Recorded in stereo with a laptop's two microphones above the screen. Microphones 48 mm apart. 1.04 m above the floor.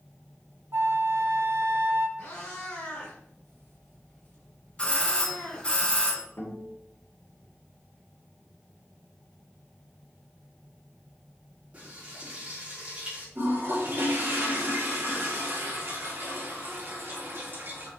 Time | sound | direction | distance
0.7 | a flute | 55° right (ahead or behind) | 0.7 m
2.2 | a cat meowing | 55° left (ahead or behind) | 3 m
4.8 | a doorbell | 25° left (ahead or behind) | 1.0 m
6.4 | a guitar | 65° left (ahead or behind) | 2 m
11.7 | frying | 25° right (ahead or behind) | 3.5 m
13.3 | a toilet flushing | 55° right (ahead or behind) | 2 m